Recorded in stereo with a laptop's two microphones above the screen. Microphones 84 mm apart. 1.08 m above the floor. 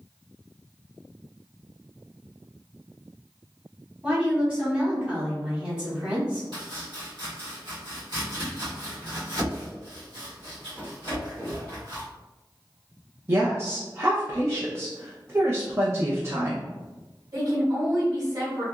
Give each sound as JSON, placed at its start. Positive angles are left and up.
{"t": 4.0, "sound": "a woman speaking", "side_deg": -15, "distance_m": 1.0}
{"t": 6.5, "sound": "chopping", "side_deg": -60, "distance_m": 1.5}
{"t": 13.3, "sound": "a woman speaking", "side_deg": -30, "distance_m": 0.6}
{"t": 17.3, "sound": "a woman speaking", "side_deg": -55, "distance_m": 1.8}